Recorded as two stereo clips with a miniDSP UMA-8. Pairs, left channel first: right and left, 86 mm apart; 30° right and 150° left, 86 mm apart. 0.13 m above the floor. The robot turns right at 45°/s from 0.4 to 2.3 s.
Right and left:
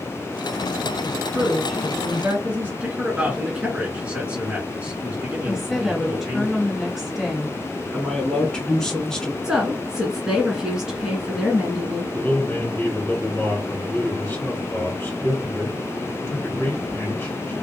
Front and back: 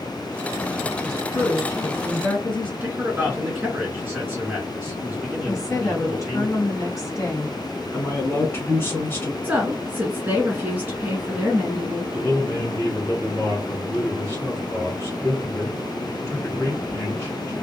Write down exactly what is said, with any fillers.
In fact, there's a sticker about in the carriage, said Sir Magnus. He was beginning to said I would return on the next day. Am I allowed to do so, Mister So, since they refused to pay for their mending, the little man gave a little mark on the lid of the snuff box, opened it, took a great pinch,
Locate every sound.
1.0 s a woman speaking: 20° right, 2 m; by 2.7 s 35° left, 2 m
2.8 s a man speaking: 135° left, 1.8 m
5.5 s a woman speaking: 5° left, 1.8 m
7.9 s a man speaking: 20° right, 1.1 m
9.4 s a woman speaking: 160° left, 1.3 m
12.1 s a man speaking: 55° right, 1.6 m